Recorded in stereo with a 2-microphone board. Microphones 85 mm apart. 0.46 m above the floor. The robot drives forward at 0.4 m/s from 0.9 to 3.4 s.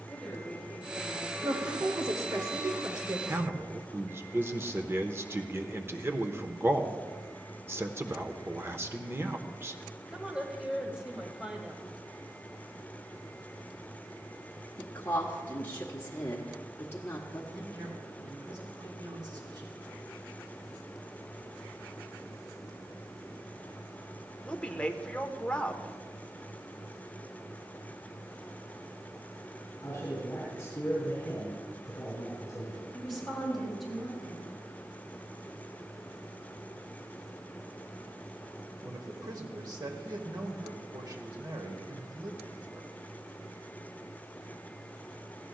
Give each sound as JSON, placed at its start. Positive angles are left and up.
{"t": 0.1, "sound": "a woman speaking", "side_deg": 5, "distance_m": 2.5}
{"t": 1.4, "sound": "a woman speaking", "side_deg": -45, "distance_m": 1.3}
{"t": 3.3, "sound": "a man speaking", "side_deg": -30, "distance_m": 0.9}
{"t": 10.1, "sound": "a woman speaking", "side_deg": -10, "distance_m": 2.5}
{"t": 14.8, "sound": "a woman speaking", "side_deg": 30, "distance_m": 1.0}
{"t": 17.5, "sound": "a woman speaking", "side_deg": -65, "distance_m": 4.5}
{"t": 24.5, "sound": "a woman speaking", "side_deg": 15, "distance_m": 0.9}
{"t": 29.8, "sound": "a man speaking", "side_deg": 40, "distance_m": 3.5}
{"t": 32.9, "sound": "a woman speaking", "side_deg": 0, "distance_m": 4.0}
{"t": 38.8, "sound": "a man speaking", "side_deg": -55, "distance_m": 1.6}